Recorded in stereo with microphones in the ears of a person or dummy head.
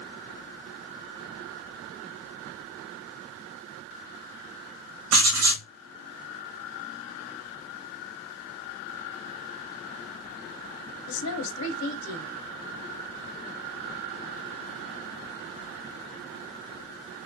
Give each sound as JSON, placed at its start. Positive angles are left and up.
{"t": 5.1, "sound": "writing", "side_deg": -85, "distance_m": 1.2}
{"t": 11.1, "sound": "a woman speaking", "side_deg": 80, "distance_m": 0.7}